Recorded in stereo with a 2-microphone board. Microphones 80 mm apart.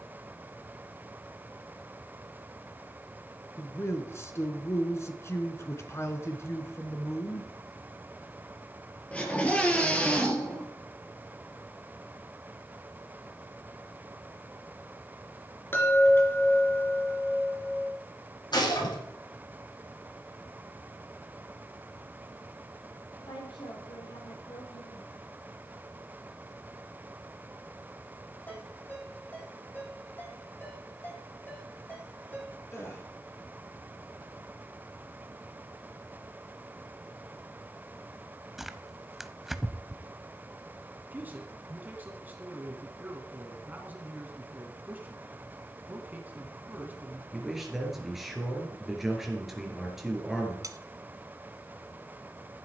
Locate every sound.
3.6 s a man speaking: 35° left (ahead or behind), 2.5 m
9.1 s a scream: 15° left (ahead or behind), 5 m
15.7 s a chime: 25° left (ahead or behind), 3 m
18.5 s a gunshot: 65° left (ahead or behind), 9 m
23.2 s a woman speaking: 80° left, 7 m
28.5 s a ringtone: 25° left (ahead or behind), 7 m
32.7 s a gasp: 35° left (ahead or behind), 6 m
38.6 s tearing paper: 5° right (ahead or behind), 0.7 m
41.1 s a man speaking: 20° right (ahead or behind), 2.5 m
47.3 s a man speaking: 5° right (ahead or behind), 5 m
50.6 s cutlery clinking: 45° right (ahead or behind), 1.2 m